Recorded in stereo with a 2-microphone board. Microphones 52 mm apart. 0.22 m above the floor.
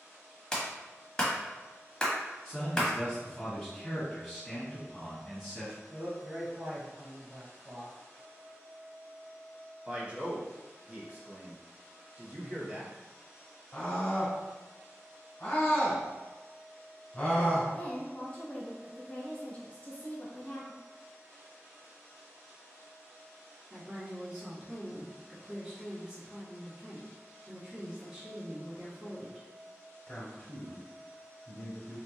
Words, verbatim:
Son is thus the Father's character stamped upon and set. They look very quiet upon the black cloth. By Jove, he exclaimed. Did you hear that? Ah! Ah! Ah! And Walter waited with the greatest interest to see what would happen. I finally saw plainly a clear stream supplying the tree, and the trees that shaded me with their foliage. Count two.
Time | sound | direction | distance
0.5 | a clap | 10° left (ahead or behind) | 1.1 m
2.5 | a man speaking | 5° right (ahead or behind) | 1.4 m
5.9 | a man speaking | 35° right (ahead or behind) | 1.3 m
9.9 | a man speaking | 30° right (ahead or behind) | 1.0 m
13.7 | a scream | 30° left (ahead or behind) | 1.6 m
17.7 | a woman speaking | 20° left (ahead or behind) | 1.7 m
23.7 | a woman speaking | 15° right (ahead or behind) | 1.7 m
30.1 | a man speaking | 20° left (ahead or behind) | 1.8 m